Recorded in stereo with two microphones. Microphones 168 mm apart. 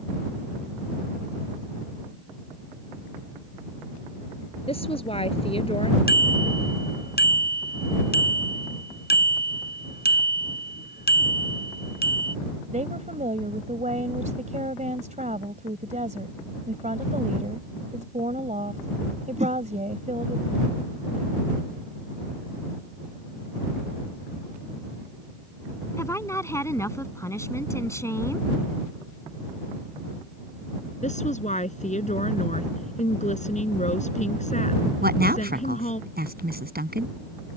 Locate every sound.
4.7 s a woman speaking: 35° left (ahead or behind)
6.1 s a bicycle bell: 80° left
12.7 s a woman speaking: 50° right (ahead or behind)
19.4 s a whoosh: 45° right (ahead or behind)
26.0 s a woman speaking: 15° left (ahead or behind)
31.0 s a woman speaking: 45° left (ahead or behind)
35.0 s a woman speaking: 70° right (ahead or behind)